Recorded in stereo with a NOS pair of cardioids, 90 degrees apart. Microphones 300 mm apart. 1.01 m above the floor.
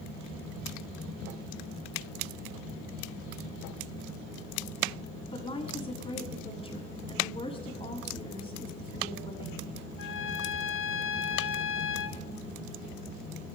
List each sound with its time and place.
5.3 s a woman speaking: 20° left, 8.5 m
10.0 s a trumpet: 45° left, 1.1 m